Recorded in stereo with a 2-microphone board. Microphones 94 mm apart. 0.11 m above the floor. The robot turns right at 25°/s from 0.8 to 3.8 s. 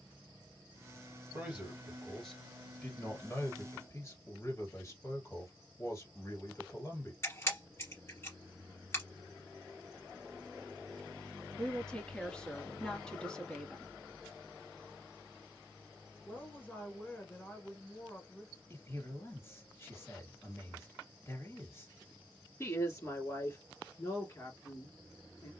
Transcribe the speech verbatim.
Fraser, of course, did not know that the peaceful river they spoke of was really the Columbia. We will take care, sir, not to disobey them. Well was I aware that I was more uplifted. If he relents, she said, amazed. There is. He is, my wife. No, Captain. And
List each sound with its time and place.
1.3 s a man speaking: 15° right, 2 m; by 7.1 s 45° left, 2 m
7.2 s a camera shutter: 30° left (ahead or behind), 2 m
11.6 s a woman speaking: 10° left (ahead or behind), 1.3 m
16.2 s a woman speaking: 20° left (ahead or behind), 1.5 m
18.7 s a man speaking: 30° left (ahead or behind), 2.5 m
22.6 s a woman speaking: 30° left (ahead or behind), 1.8 m
24.0 s a man speaking: 35° left (ahead or behind), 1.5 m